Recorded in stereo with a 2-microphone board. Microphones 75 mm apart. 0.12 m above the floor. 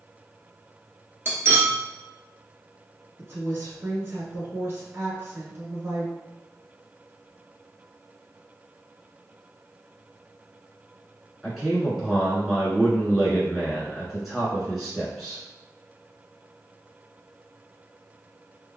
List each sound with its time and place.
1.2 s cutlery clinking: 35° right (ahead or behind), 1.2 m
3.2 s a woman speaking: 35° right (ahead or behind), 1.5 m
11.4 s a man speaking: centre (ahead or behind), 1.7 m